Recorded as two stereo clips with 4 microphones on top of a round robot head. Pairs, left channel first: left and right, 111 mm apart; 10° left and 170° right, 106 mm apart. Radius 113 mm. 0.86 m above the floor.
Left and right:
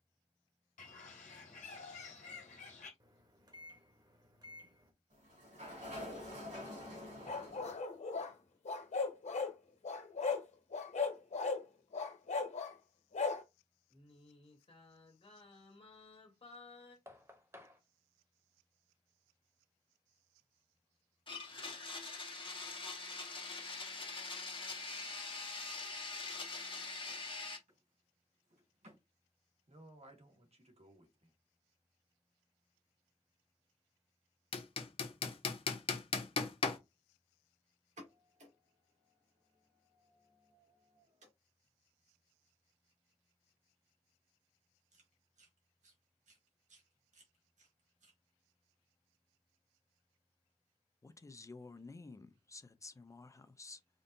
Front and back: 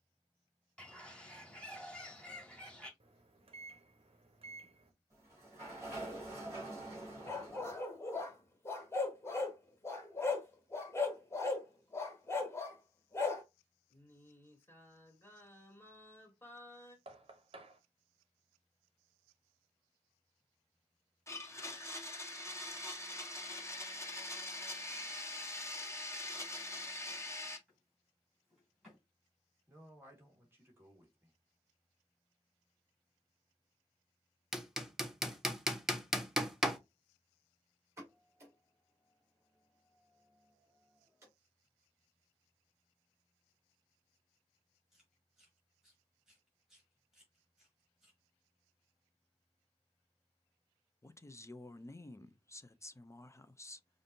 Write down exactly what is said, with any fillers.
No, I don't want you to go with me. "What is your name?" said Sir Marhaus.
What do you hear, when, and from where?
0.8 s a bird: 90° left, 1.6 m
3.0 s a microwave: 140° right, 0.9 m
5.1 s a sliding door: 100° right, 3 m
7.3 s a dog barking: 75° left, 1.4 m
13.9 s singing: 75° left, 1.7 m
17.1 s knocking: 155° right, 0.9 m
21.3 s a blender: 70° left, 1.4 m
27.7 s a drawer: 80° right, 3.5 m
29.7 s a man speaking: 100° right, 1.5 m
34.5 s hammering: 105° left, 1.0 m
38.0 s a pop: 105° right, 1.9 m
44.9 s chewing: 85° right, 1.4 m
51.0 s a woman speaking: 50° left, 0.6 m